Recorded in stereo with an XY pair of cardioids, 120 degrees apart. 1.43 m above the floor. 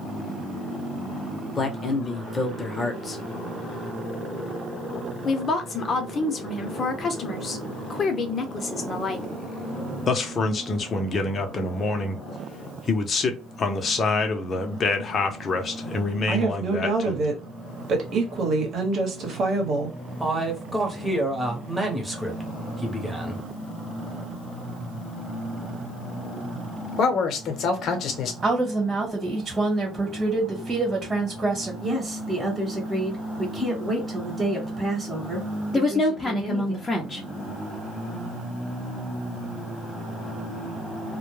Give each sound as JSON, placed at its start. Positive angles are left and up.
{"t": 1.6, "sound": "a man speaking", "azimuth_deg": 30, "distance_m": 0.8}
{"t": 5.2, "sound": "a woman speaking", "azimuth_deg": 40, "distance_m": 0.8}
{"t": 10.1, "sound": "a man speaking", "azimuth_deg": 40, "distance_m": 0.7}
{"t": 16.3, "sound": "a woman speaking", "azimuth_deg": -45, "distance_m": 1.1}
{"t": 20.2, "sound": "a man speaking", "azimuth_deg": -5, "distance_m": 1.0}
{"t": 27.0, "sound": "a man speaking", "azimuth_deg": 60, "distance_m": 0.9}
{"t": 28.4, "sound": "a woman speaking", "azimuth_deg": -20, "distance_m": 1.3}
{"t": 31.8, "sound": "a woman speaking", "azimuth_deg": -5, "distance_m": 1.2}
{"t": 35.7, "sound": "a woman speaking", "azimuth_deg": 10, "distance_m": 0.7}